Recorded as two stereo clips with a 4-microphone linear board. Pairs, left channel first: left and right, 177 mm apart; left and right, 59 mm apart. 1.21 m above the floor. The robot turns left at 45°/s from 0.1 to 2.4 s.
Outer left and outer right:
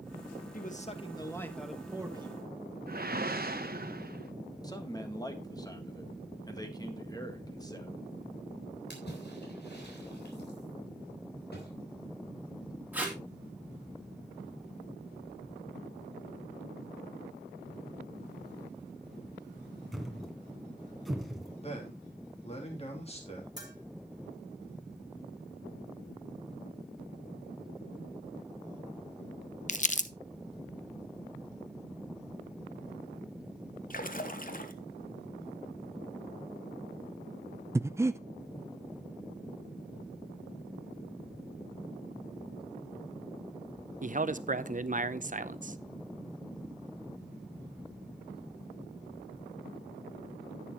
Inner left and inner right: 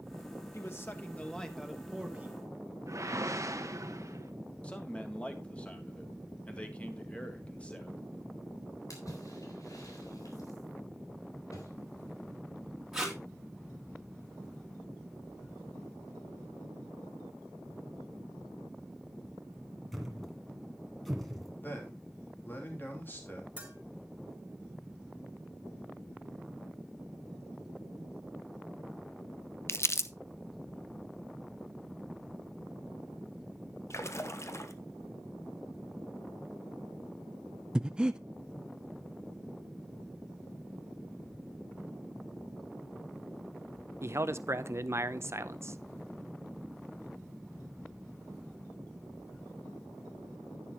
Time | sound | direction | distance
0.5 | a man speaking | 50° left | 1.3 m
2.9 | a whoosh | 55° right (ahead or behind) | 1.0 m
4.6 | a man speaking | 20° left (ahead or behind) | 1.6 m
8.9 | a splash | 70° left (ahead or behind) | 3.5 m
12.9 | tape being pulled | 10° right (ahead or behind) | 3 m
19.9 | a thud | centre (ahead or behind) | 2 m
21.6 | a man speaking | 35° left (ahead or behind) | 3 m
23.6 | a bell | 20° right (ahead or behind) | 3.5 m
29.7 | crumpling | 45° left (ahead or behind) | 0.6 m
33.9 | a splash | 50° left (ahead or behind) | 1.0 m
37.8 | breathing | 15° right (ahead or behind) | 0.5 m
44.0 | a man speaking | 45° right (ahead or behind) | 0.6 m